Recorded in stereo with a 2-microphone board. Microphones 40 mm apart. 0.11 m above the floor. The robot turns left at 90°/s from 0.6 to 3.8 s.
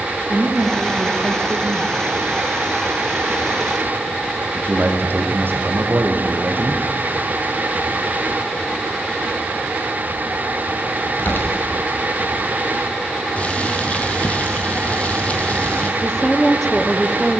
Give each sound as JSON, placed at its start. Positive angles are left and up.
{"t": 0.3, "sound": "a woman speaking", "azimuth_deg": -20, "distance_m": 4.5}
{"t": 4.5, "sound": "a man speaking", "side_deg": -60, "distance_m": 3.5}
{"t": 11.2, "sound": "tearing paper", "side_deg": 55, "distance_m": 5.5}
{"t": 13.4, "sound": "boiling", "side_deg": 35, "distance_m": 2.5}
{"t": 16.0, "sound": "a woman speaking", "side_deg": 10, "distance_m": 2.5}